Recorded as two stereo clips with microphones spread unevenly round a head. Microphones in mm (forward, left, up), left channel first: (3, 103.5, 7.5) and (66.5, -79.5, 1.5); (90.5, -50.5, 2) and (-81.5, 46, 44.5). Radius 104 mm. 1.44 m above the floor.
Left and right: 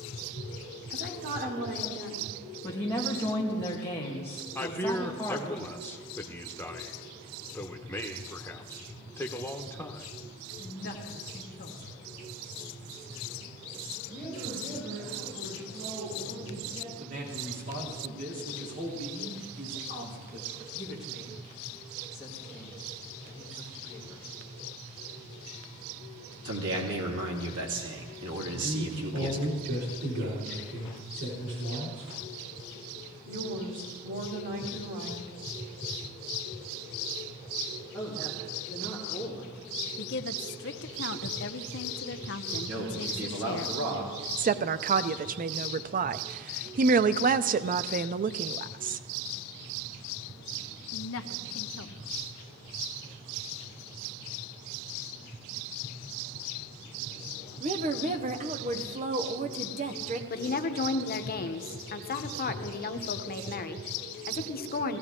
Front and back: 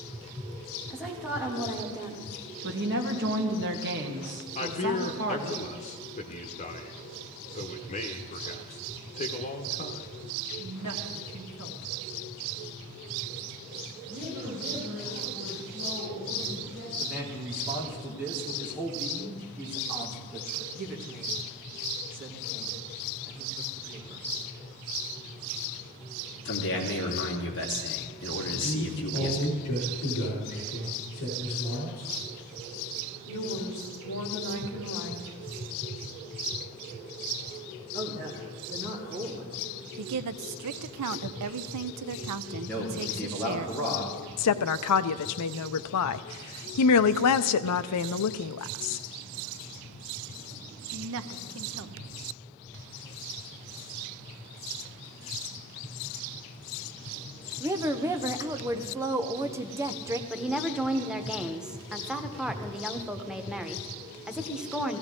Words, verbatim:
As I thought on what I had done. But he never joined in their games. I fear, nevertheless, that he is dying. Though it may, perhaps, take a long time. Nothing can help. The man who responds to this with his whole being is out of the truth. Give it to me, said he, and he took the paper. Someday I may remind you of that saying, in order to see if you will be as good. Just begun, said Miss Lawrence. Yours, more than I can write. Oh, no, they're not old. They give a strict account of everything to their captain. No, they gave allowed to rob. Stepan Arkadyevich made no reply. He merely glanced at Matvey in the looking glass. Nothing can help. River, river, outward flow, or to death drink, but he never joined in their games, and sat apart when the young folk made merry, as if he scorned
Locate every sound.
0.9 s a woman speaking: 115° right, 2.5 m; by 2.3 s 140° right, 3 m
2.6 s a woman speaking: 170° right, 1.6 m
4.5 s a man speaking: 30° left, 0.8 m
10.6 s a woman speaking: 160° left, 1.7 m
14.1 s a woman speaking: 115° right, 8 m
17.0 s a man speaking: 125° right, 3.5 m
20.7 s a woman speaking: 160° right, 2.5 m
26.4 s a man speaking: 65° right, 2.5 m
28.5 s a man speaking: 45° right, 4.5 m
33.2 s a woman speaking: 50° right, 3 m
37.9 s a woman speaking: 165° right, 2.5 m
40.0 s a woman speaking: 150° left, 0.5 m
42.7 s a man speaking: 110° right, 3.5 m
44.4 s a woman speaking: 20° right, 0.6 m
50.9 s a woman speaking: 130° left, 0.8 m
57.6 s a woman speaking: 130° right, 0.8 m
60.3 s a woman speaking: 65° left, 0.9 m